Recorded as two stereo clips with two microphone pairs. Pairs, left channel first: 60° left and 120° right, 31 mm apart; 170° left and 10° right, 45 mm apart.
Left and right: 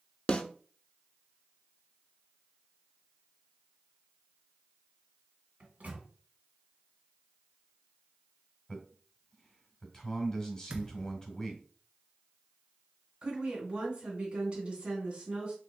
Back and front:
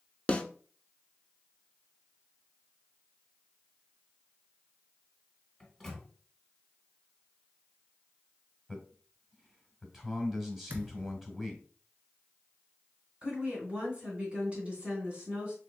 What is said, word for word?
But, but Tom doesn't seem to want to wait. Could we at once have begun to descend the snow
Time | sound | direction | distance
0.3 | a snare drum | 105° left | 0.5 m
5.6 | a microwave | 105° right | 1.4 m
8.7 | a man speaking | 65° left | 1.5 m
10.7 | a thud | 55° right | 1.0 m
13.2 | a woman speaking | 65° right | 2.5 m